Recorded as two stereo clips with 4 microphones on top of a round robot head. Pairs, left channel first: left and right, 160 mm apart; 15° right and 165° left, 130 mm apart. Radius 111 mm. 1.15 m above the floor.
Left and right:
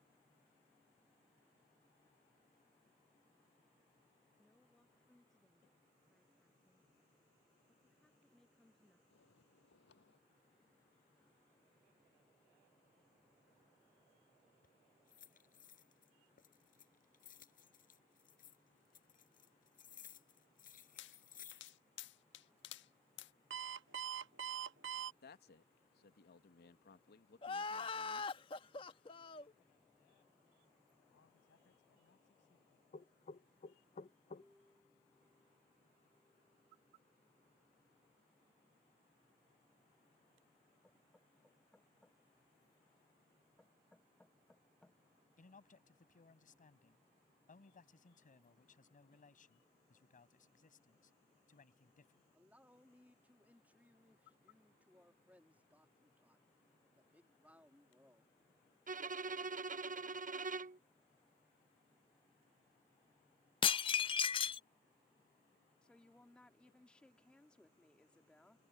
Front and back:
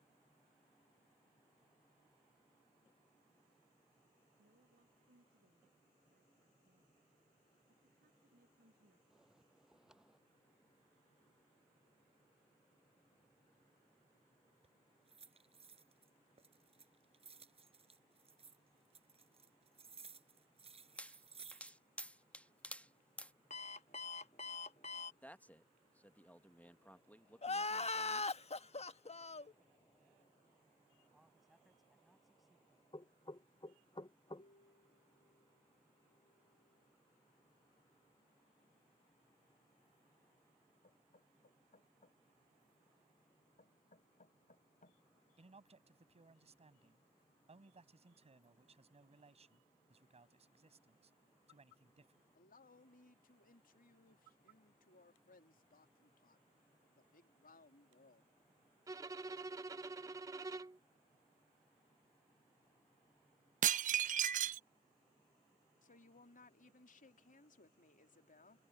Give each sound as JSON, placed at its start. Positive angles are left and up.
{"t": 4.4, "sound": "a woman speaking", "azimuth_deg": 175}
{"t": 9.1, "sound": "a bell", "azimuth_deg": 80}
{"t": 14.6, "sound": "keys jangling", "azimuth_deg": 125}
{"t": 21.0, "sound": "a pop", "azimuth_deg": 65}
{"t": 23.5, "sound": "an alarm clock", "azimuth_deg": -70}
{"t": 25.2, "sound": "a man speaking", "azimuth_deg": 65}
{"t": 27.4, "sound": "crying", "azimuth_deg": 25}
{"t": 31.1, "sound": "a man speaking", "azimuth_deg": 80}
{"t": 32.9, "sound": "knocking", "azimuth_deg": 40}
{"t": 34.4, "sound": "a piano", "azimuth_deg": -5}
{"t": 40.8, "sound": "knocking", "azimuth_deg": 5}
{"t": 45.4, "sound": "a man speaking", "azimuth_deg": 130}
{"t": 52.4, "sound": "a man speaking", "azimuth_deg": -10}
{"t": 58.9, "sound": "a violin", "azimuth_deg": -125}
{"t": 63.6, "sound": "dishes clattering", "azimuth_deg": 150}
{"t": 65.8, "sound": "a woman speaking", "azimuth_deg": 5}